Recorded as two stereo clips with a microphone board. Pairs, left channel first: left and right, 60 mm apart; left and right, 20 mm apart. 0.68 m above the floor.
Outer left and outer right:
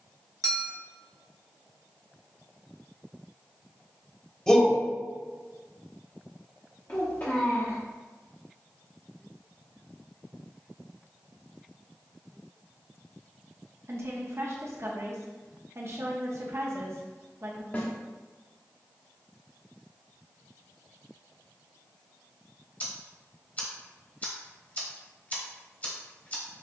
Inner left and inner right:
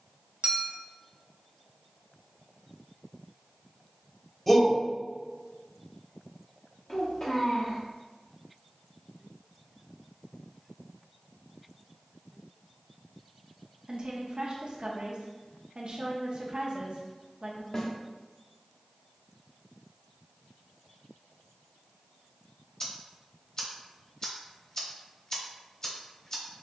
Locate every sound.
0.4 s a clink: 85° right, 0.8 m
4.5 s a shout: 15° left (ahead or behind), 1.1 m
6.9 s a child speaking: 40° left (ahead or behind), 0.9 m
13.9 s a woman speaking: 55° right (ahead or behind), 0.7 m
17.7 s a snare drum: 30° left (ahead or behind), 0.7 m
22.8 s ticking: 30° left (ahead or behind), 0.9 m